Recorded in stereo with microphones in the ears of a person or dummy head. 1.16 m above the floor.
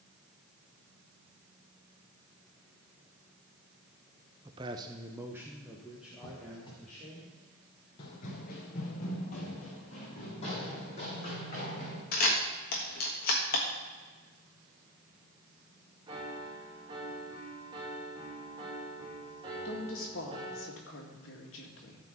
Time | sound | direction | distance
4.5 | a man speaking | 15° right (ahead or behind) | 0.6 m
6.2 | a squeak | 20° left (ahead or behind) | 1.7 m
8.0 | running footsteps | 25° left (ahead or behind) | 1.2 m
12.1 | a camera shutter | 50° left (ahead or behind) | 1.4 m
16.1 | a piano | 25° right (ahead or behind) | 1.6 m
19.6 | a woman speaking | 70° left (ahead or behind) | 1.9 m